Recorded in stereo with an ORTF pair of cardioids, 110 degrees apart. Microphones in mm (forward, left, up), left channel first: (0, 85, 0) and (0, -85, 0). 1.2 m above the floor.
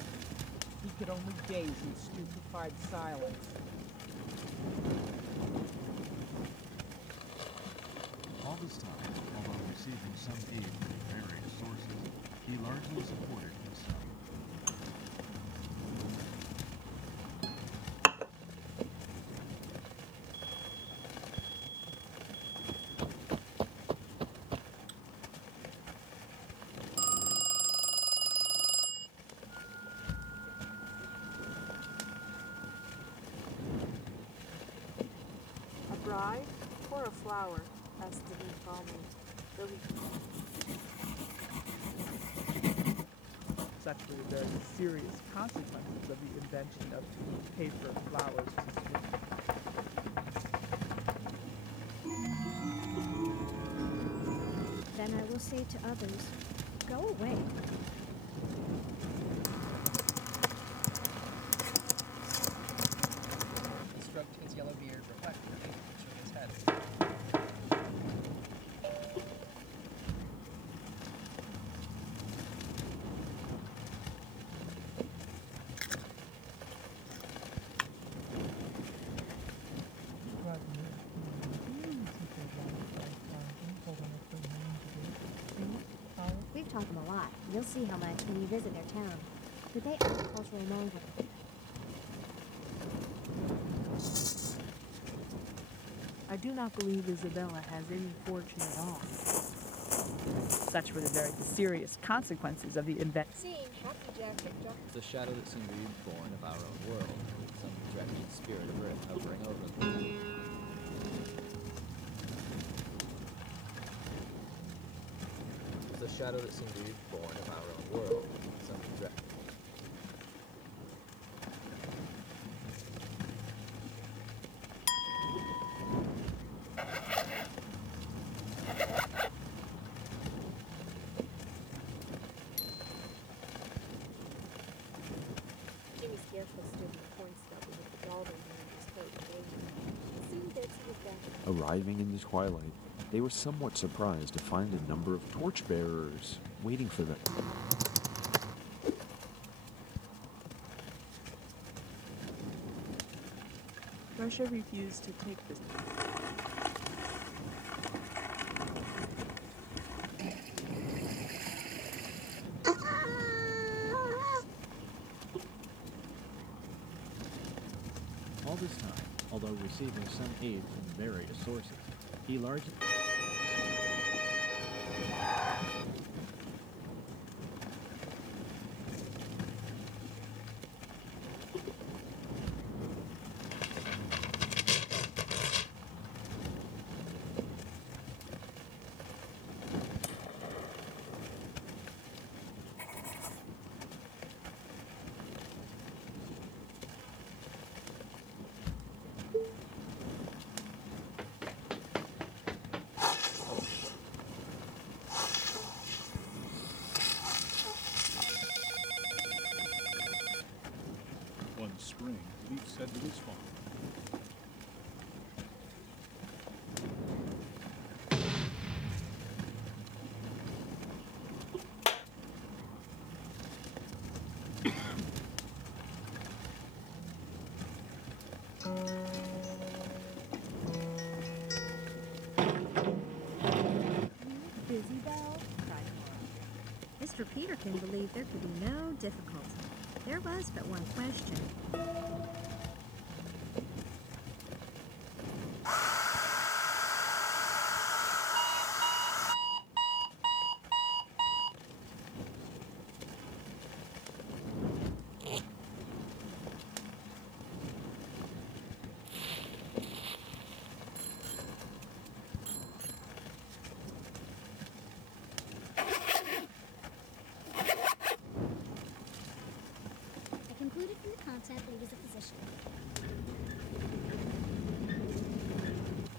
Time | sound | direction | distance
0.8 | a woman speaking | 5° right | ?
3.2 | a cowbell | 45° right | ?
7.1 | crumpling | 35° left | ?
8.4 | a man speaking | 20° left | ?
14.7 | dishes clattering | 15° right | ?
17.4 | a guitar | 65° right | ?
20.3 | an alarm | 20° right | ?
22.7 | running footsteps | 35° right | ?
24.9 | dishes clattering | 45° right | ?
27.0 | a phone ringing | 35° right | ?
29.5 | a flute | 25° right | ?
35.9 | a woman speaking | 15° left | ?
39.9 | writing | 35° left | ?
43.8 | a woman speaking | 65° left | ?
48.0 | knocking | 55° left | ?
52.0 | a chime | 20° right | ?
54.9 | a woman speaking | 55° left | ?
59.5 | typing on a keyboard | 15° left | ?
64.0 | a man speaking | 55° right | ?
66.7 | hammering | 15° right | ?
68.8 | a bell | 65° right | ?
75.8 | chewing | 5° left | ?
80.2 | a woman speaking | 45° right | ?
86.5 | a woman speaking | 45° left | ?
90.0 | a door slam | 25° right | ?
94.0 | a rattle | 20° left | ?
96.3 | a woman speaking | 15° left | ?
98.6 | footsteps | 35° left | ?
100.7 | a woman speaking | 10° left | ?
103.3 | a woman speaking | 30° right | ?
104.8 | a man speaking | 35° right | ?
109.8 | a piano | 60° right | ?
115.9 | a man speaking | 20° left | ?
118.1 | a cowbell | 15° right | ?
124.9 | a clink | 50° left | ?
126.8 | a zipper | 5° left | ?
132.6 | a bicycle bell | 20° left | ?
136.0 | a woman speaking | 45° right | ?
141.5 | a man speaking | 30° left | ?
147.3 | typing on a keyboard | 20° right | ?
148.8 | a whoosh | 65° left | ?
154.2 | a woman speaking | 15° right | ?
155.7 | crumpling | 15° left | ?
160.2 | a toilet flushing | 60° right | ?
162.6 | a scream | 20° right | ?
168.4 | a man speaking | 30° right | ?
172.8 | a violin | 5° left | ?
174.8 | a cat meowing | 5° left | ?
181.7 | a dropped coin | 45° left | ?
183.5 | tearing paper | 50° left | ?
190.0 | a gunshot | 40° left | ?
192.8 | writing | 15° left | ?
199.3 | a cowbell | 25° right | ?
201.2 | running footsteps | 5° right | ?
203.0 | breathing | 15° left | ?
208.2 | a ringtone | 40° right | ?
211.6 | a man speaking | straight ahead | ?
218.1 | an explosion | 5° right | ?
221.9 | a clap | 40° left | ?
224.6 | a cough | 5° left | ?
228.6 | a guitar | 20° left | ?
232.4 | a sliding door | 50° right | ?
234.2 | a woman speaking | 45° right | ?
237.0 | a woman speaking | 15° right | ?
241.7 | dishes clattering | 10° left | ?
245.7 | a hair dryer | 20° left | ?
248.3 | an alarm clock | 35° right | ?
255.2 | tape being pulled | 35° right | ?
259.1 | footsteps | 35° right | ?
260.9 | a bicycle bell | 40° right | ?
265.8 | a zipper | 50° left | ?
270.5 | a woman speaking | 60° left | ?
272.6 | a sliding door | 45° left | ?